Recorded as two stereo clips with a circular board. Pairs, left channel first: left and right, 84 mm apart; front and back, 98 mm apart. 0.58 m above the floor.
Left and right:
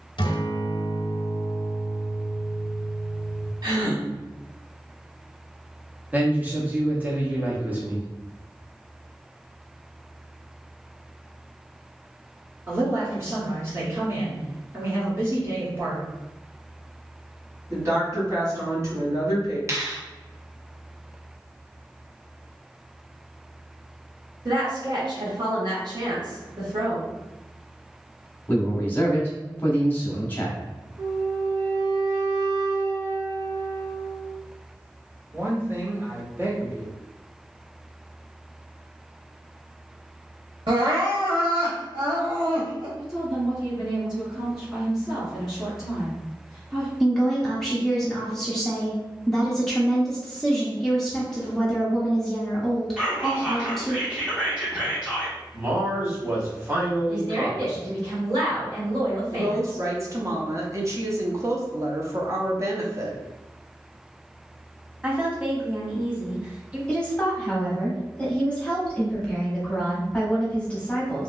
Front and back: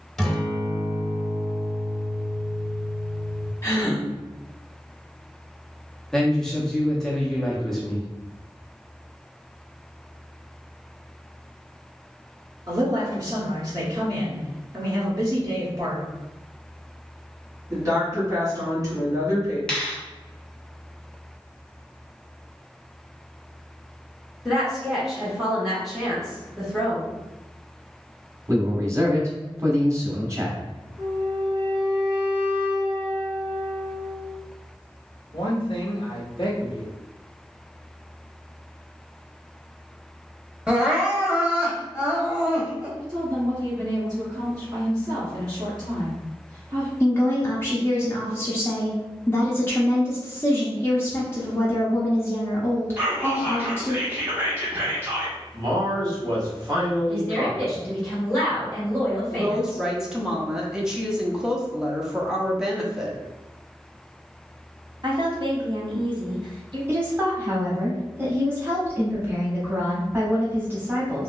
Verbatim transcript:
Then just up to you whatever you like with me. A little after sunrise, they come in, and we have a busy day at Bart. The doctor passed on to another patient. That sketch had fallen that chance, the throw. We will reserve it for the ensuing chat. One thing I beg of you. He told them what he had been able to accomplish by himself in a short time. In going up, she hears an officer say, "That is a tremendous decision, irrespective of whether a woman is young or old." All highly to... Mars was finally It is their conquered. ambition to become loud and loyal fans. Rose writes to Mama that she has enclosed the letter for our benefit. I felt vaguely uneasy. It is thought, however, that he was helped in preparing the Quran by one of his disciples.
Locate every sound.
0.2 s a guitar: 90° left, 0.6 m
3.6 s a gasp: 60° right, 1.2 m
6.1 s a man speaking: 75° right, 0.6 m
12.7 s a man speaking: 135° right, 1.8 m
17.7 s a woman speaking: 135° right, 1.8 m
19.7 s a finger snap: 75° right, 0.7 m
24.4 s a woman speaking: 90° right, 1.2 m
28.5 s a man speaking: 140° left, 0.9 m
31.0 s a flute: 130° right, 1.8 m
35.3 s a man speaking: 25° right, 1.2 m
40.7 s crying: 100° right, 0.9 m
43.0 s a woman speaking: 155° right, 1.4 m
47.0 s a woman speaking: 10° left, 0.6 m
53.0 s whispering: 155° right, 0.7 m
55.5 s a man speaking: 140° right, 1.3 m
57.1 s a woman speaking: 65° right, 1.7 m
59.3 s a woman speaking: 100° right, 0.7 m
65.0 s a woman speaking: 160° right, 1.0 m
66.9 s a woman speaking: 150° left, 1.1 m